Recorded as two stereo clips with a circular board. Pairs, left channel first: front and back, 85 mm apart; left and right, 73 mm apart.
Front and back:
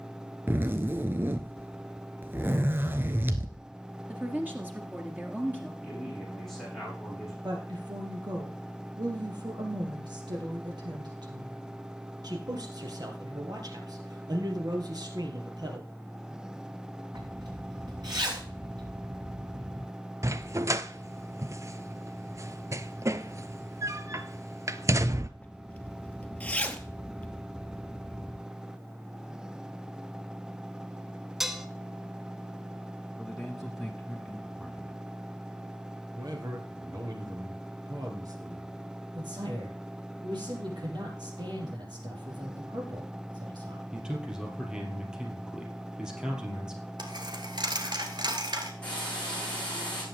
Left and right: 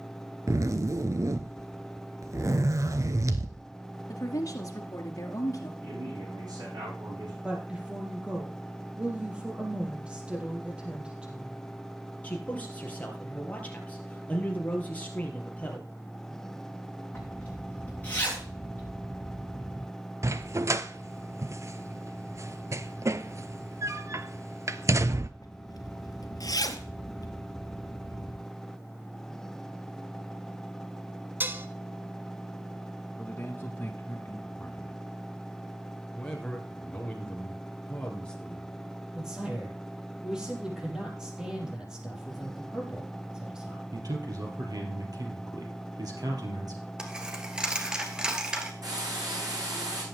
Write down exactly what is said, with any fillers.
The provincials reported their own kill. But before you go, will you for a moment still attend to me? She posts herself in her watch house, under the rosy screen of the pedal. We simply could not stand that stuff without the purple, said Sam. He took his upper hand mechanically, his countenance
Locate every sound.
0.5 s a zipper: 120° right, 1.0 m
4.1 s a woman speaking: 115° left, 2 m
5.8 s a man speaking: 80° right, 8.5 m
7.4 s a woman speaking: 165° right, 4 m
12.2 s a man speaking: 155° left, 3 m
17.1 s a zipper: 155° left, 6.5 m
20.2 s a dog barking: 130° right, 0.6 m
25.4 s a zipper: 75° left, 1.1 m
31.4 s dishes clattering: 95° right, 0.8 m
33.2 s a man speaking: 90° left, 1.4 m
36.2 s a man speaking: 160° left, 2.5 m
39.1 s a man speaking: 170° right, 5 m
43.9 s a man speaking: 100° right, 3.5 m
47.0 s a dropped coin: 170° right, 1.6 m
48.8 s frying: 75° right, 10 m